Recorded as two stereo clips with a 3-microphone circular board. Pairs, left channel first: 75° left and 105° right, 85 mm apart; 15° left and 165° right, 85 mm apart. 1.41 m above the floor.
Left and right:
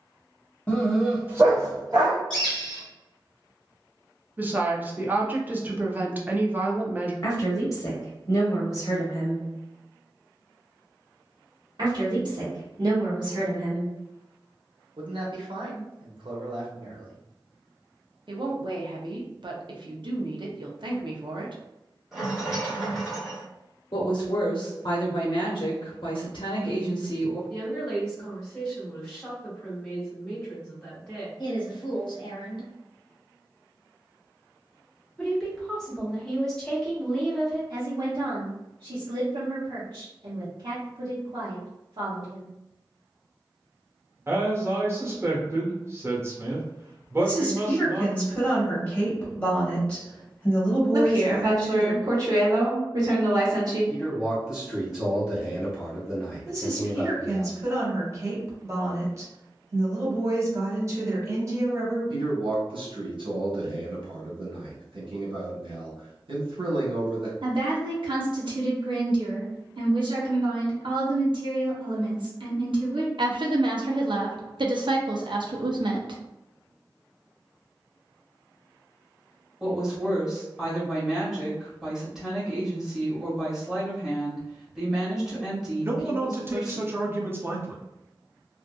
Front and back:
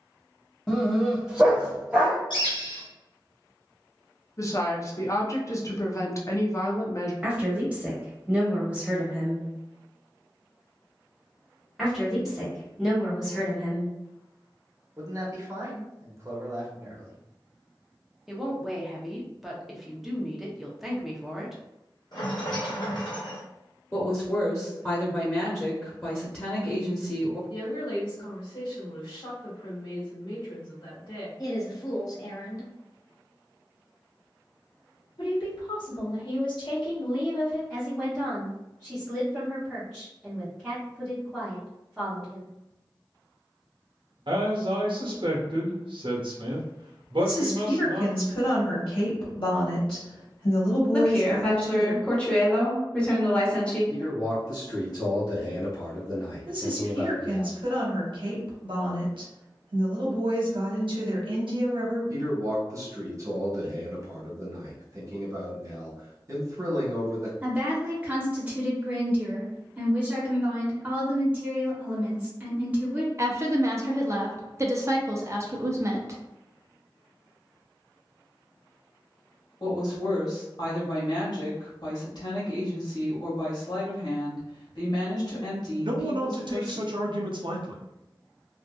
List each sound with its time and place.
0.7 s a dog barking: 85° left, 0.8 m; by 2.2 s 100° right, 1.4 m
2.3 s a bird: 10° right, 1.6 m
4.4 s a woman speaking: 35° right, 0.5 m
7.2 s a woman speaking: 115° left, 0.7 m
11.8 s a woman speaking: 80° right, 1.4 m
15.0 s a man speaking: 110° right, 1.0 m
18.3 s a woman speaking: 80° right, 0.6 m
22.1 s a rattle: 20° right, 1.2 m
23.9 s a woman speaking: 75° left, 1.0 m
27.5 s a woman speaking: 5° right, 1.4 m
31.4 s a woman speaking: 55° left, 1.1 m
35.2 s a woman speaking: 10° right, 1.3 m
37.7 s a woman speaking: 80° right, 0.9 m
44.3 s a man speaking: 165° right, 0.9 m
47.2 s a woman speaking: straight ahead, 1.4 m
50.9 s a woman speaking: 60° right, 1.1 m
53.9 s a man speaking: 20° right, 1.5 m
56.5 s a woman speaking: 155° right, 1.1 m
62.1 s a man speaking: 115° right, 1.1 m
67.4 s a woman speaking: 95° right, 0.9 m
73.2 s a woman speaking: 115° right, 0.6 m
79.6 s a woman speaking: 20° right, 1.5 m
85.8 s a man speaking: 165° right, 0.6 m